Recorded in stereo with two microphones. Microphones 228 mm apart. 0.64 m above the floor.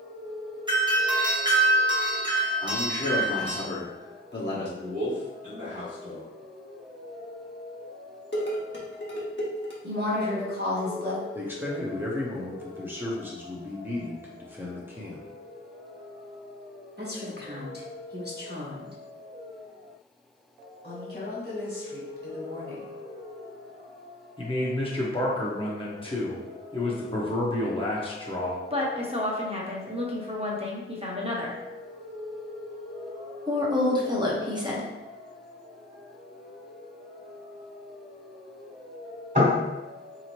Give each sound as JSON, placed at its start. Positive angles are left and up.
{"t": 0.7, "sound": "a doorbell", "side_deg": -20, "distance_m": 0.9}
{"t": 2.6, "sound": "a man speaking", "side_deg": 50, "distance_m": 1.2}
{"t": 4.8, "sound": "a man speaking", "side_deg": -35, "distance_m": 1.5}
{"t": 8.3, "sound": "dishes clattering", "side_deg": 55, "distance_m": 0.9}
{"t": 9.8, "sound": "a woman speaking", "side_deg": -45, "distance_m": 1.4}
{"t": 11.3, "sound": "a man speaking", "side_deg": -10, "distance_m": 0.7}
{"t": 17.0, "sound": "a woman speaking", "side_deg": -50, "distance_m": 1.1}
{"t": 20.8, "sound": "a woman speaking", "side_deg": 45, "distance_m": 1.8}
{"t": 24.4, "sound": "a man speaking", "side_deg": 25, "distance_m": 0.8}
{"t": 28.7, "sound": "a woman speaking", "side_deg": -25, "distance_m": 0.8}
{"t": 33.5, "sound": "a woman speaking", "side_deg": -20, "distance_m": 0.7}
{"t": 39.4, "sound": "knocking", "side_deg": -35, "distance_m": 1.5}